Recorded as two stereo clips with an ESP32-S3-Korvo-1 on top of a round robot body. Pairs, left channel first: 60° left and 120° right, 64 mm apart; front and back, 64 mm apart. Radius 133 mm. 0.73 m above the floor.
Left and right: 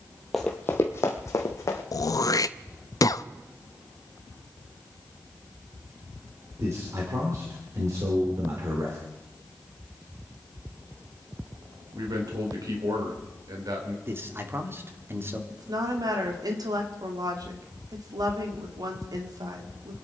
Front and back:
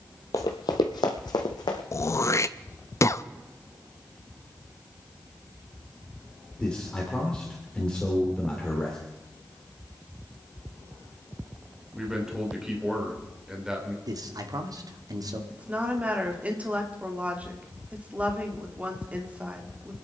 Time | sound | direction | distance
0.3 | running footsteps | 30° right | 0.9 m
1.9 | throat clearing | 40° left | 0.5 m
6.6 | a man speaking | 75° right | 3 m
11.9 | a man speaking | 100° right | 3.5 m
14.1 | a man speaking | 170° right | 2.5 m
15.5 | a woman speaking | 110° right | 2.5 m